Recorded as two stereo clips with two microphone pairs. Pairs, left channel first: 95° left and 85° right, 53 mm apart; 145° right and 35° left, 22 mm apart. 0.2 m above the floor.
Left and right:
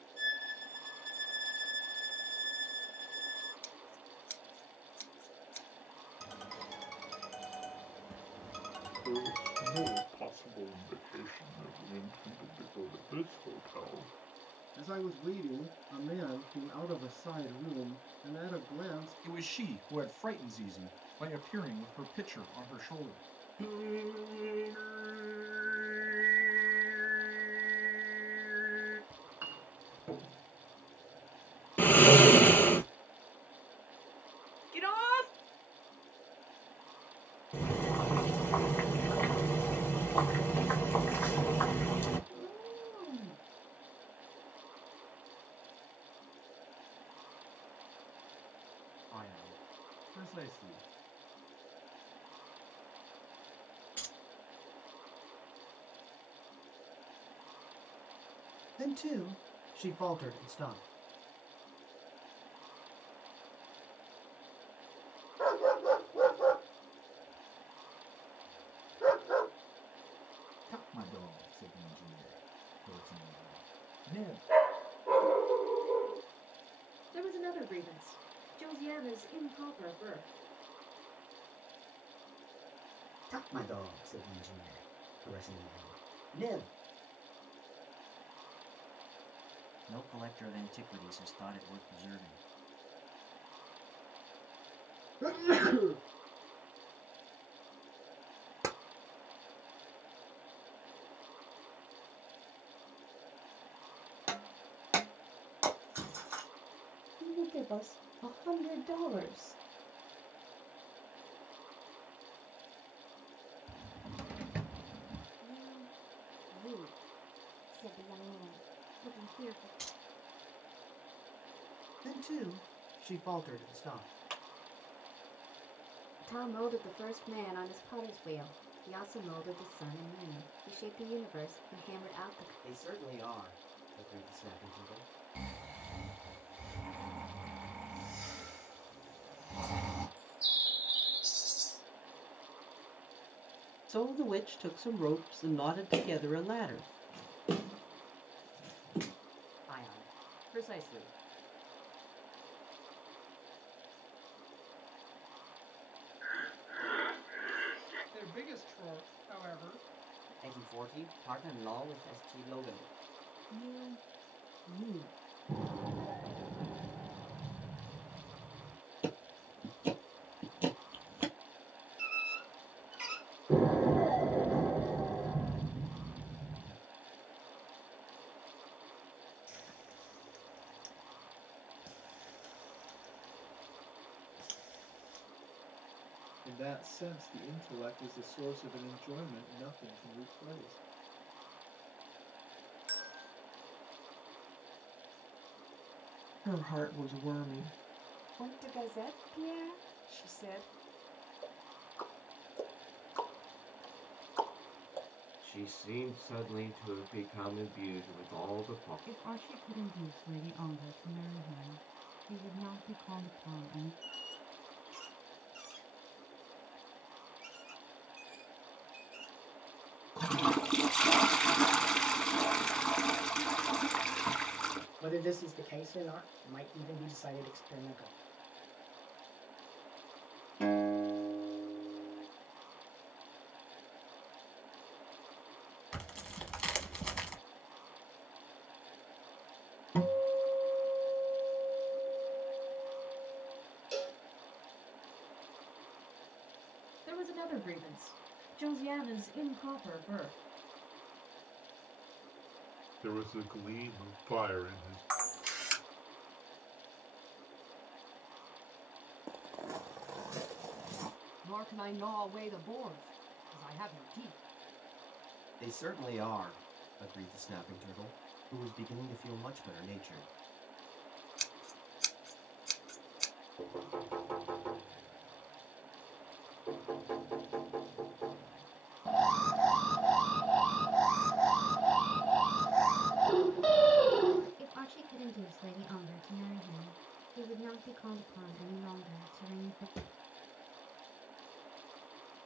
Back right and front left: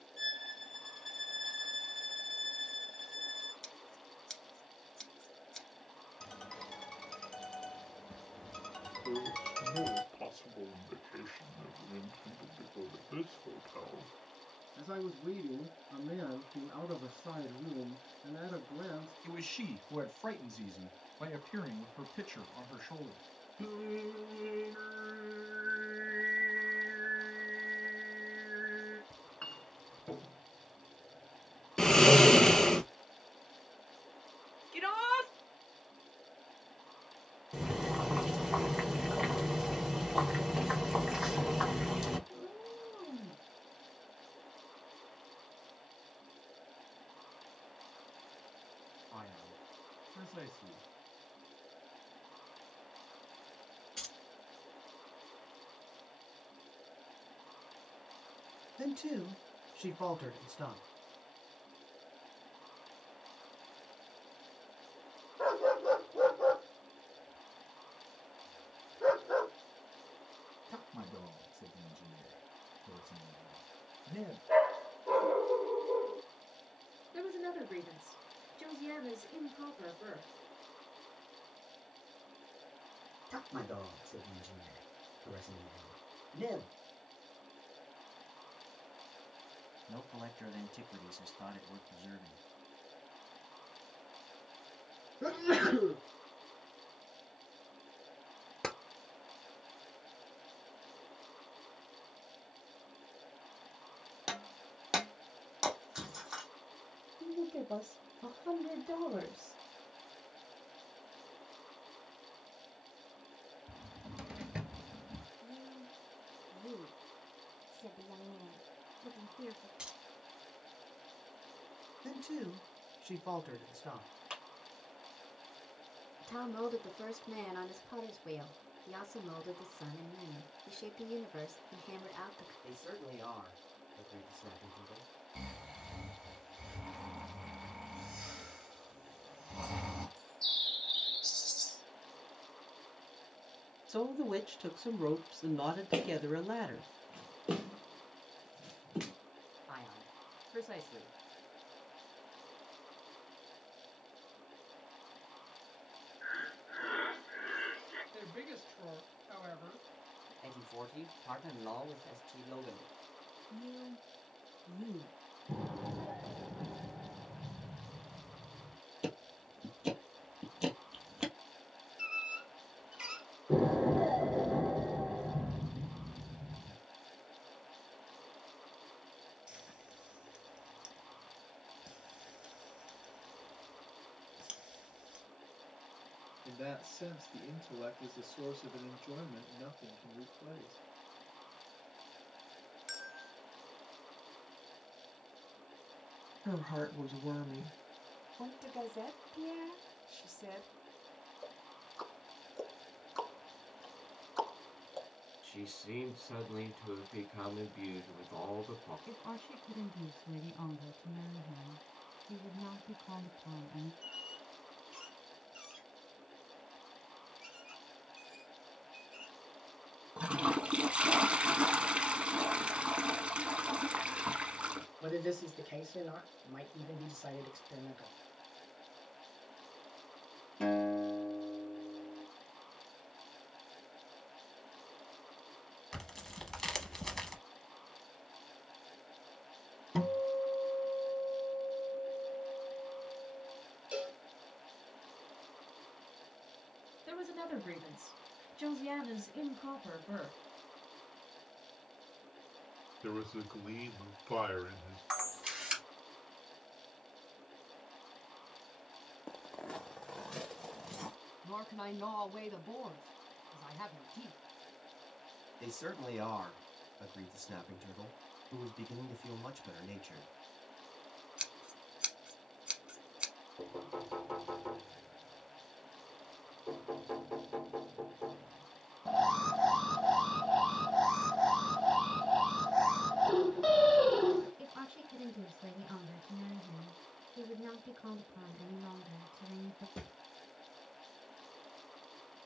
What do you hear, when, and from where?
0.2 s a violin: 150° left, 1.7 m
3.6 s scissors: 150° left, 1.4 m
6.2 s a ringtone: straight behind, 1.2 m
9.0 s a man speaking: 135° left, 2 m
14.8 s a man speaking: 5° right, 2.5 m
19.2 s a man speaking: 175° right, 1.0 m
23.6 s singing: 10° right, 2.5 m
29.1 s a clink: 115° right, 1.1 m
31.8 s snoring: 150° left, 0.7 m
34.7 s a shout: 135° left, 2 m
37.5 s boiling: 100° left, 1.3 m
42.3 s a cat meowing: 55° right, 2 m
49.1 s a man speaking: 130° left, 1.5 m
54.0 s keys jangling: 145° left, 2 m
58.8 s a man speaking: 25° left, 1.4 m
65.4 s a dog barking: 165° left, 2 m
70.7 s a man speaking: 85° left, 1.6 m
74.5 s a dog barking: 5° right, 1.7 m
77.1 s a woman speaking: 30° right, 2.5 m
83.3 s a man speaking: 20° right, 3 m
89.9 s a man speaking: straight ahead, 1.0 m
95.2 s a sneeze: 55° right, 2.5 m
98.6 s tapping: 80° right, 1.0 m
104.3 s breaking glass: 35° right, 2 m
107.2 s a woman speaking: 20° right, 3 m
113.7 s a cupboard door: 20° right, 1.2 m
115.4 s a woman speaking: 75° left, 1.0 m
119.8 s keys jangling: 15° left, 1.1 m
122.0 s a man speaking: 75° left, 1.2 m
124.3 s a clap: 15° right, 1.7 m
126.2 s a woman speaking: 140° left, 1.7 m
132.6 s a man speaking: 10° right, 2.5 m
135.3 s snoring: 15° right, 3.5 m
140.2 s a bird: 130° right, 1.2 m
143.9 s a woman speaking: 65° left, 1.0 m
145.9 s footsteps: 10° left, 1.4 m; by 149.1 s 35° right, 2.5 m
149.7 s a man speaking: 65° left, 1.0 m
156.2 s breathing: 170° left, 1.5 m
158.1 s a woman speaking: 25° right, 3.5 m
160.4 s a man speaking: 110° right, 1.3 m
163.5 s a woman speaking: 115° left, 1.8 m
165.5 s an explosion: 30° right, 3 m
169.0 s ticking: 35° right, 1.2 m
172.0 s a squeak: 15° right, 1.2 m
173.5 s an explosion: 30° right, 3 m
179.5 s frying: 20° right, 1.1 m
186.4 s a man speaking: 45° right, 3 m
192.9 s a bell: 40° right, 0.5 m
196.4 s a woman speaking: 140° left, 1.0 m
198.4 s a woman speaking: 45° left, 1.1 m
201.4 s ticking: 130° left, 1.0 m
205.4 s a man speaking: 125° left, 1.9 m
209.1 s a woman speaking: 140° right, 1.4 m
214.0 s a squeak: 15° right, 3.5 m
220.2 s a toilet flushing: 20° left, 0.5 m
225.0 s a man speaking: 40° right, 3 m
230.6 s a guitar: 160° left, 1.6 m
235.9 s tearing paper: 160° left, 0.9 m
239.9 s a guitar: 125° left, 0.7 m
243.9 s a cowbell: straight ahead, 1.6 m
247.1 s a woman speaking: 45° right, 1.4 m
253.0 s a man speaking: 55° right, 1.7 m
255.1 s a camera shutter: 15° right, 3 m
259.3 s footsteps: 115° right, 0.6 m; by 261.1 s 60° right, 1.9 m
261.4 s a woman speaking: 125° right, 1.6 m
265.6 s a man speaking: 130° left, 1.6 m
271.4 s scissors: 10° left, 0.9 m
273.6 s knocking: 30° right, 3 m
279.1 s an alarm: 150° left, 0.9 m
284.6 s a woman speaking: 5° left, 1.7 m
290.0 s a thud: 165° left, 2.0 m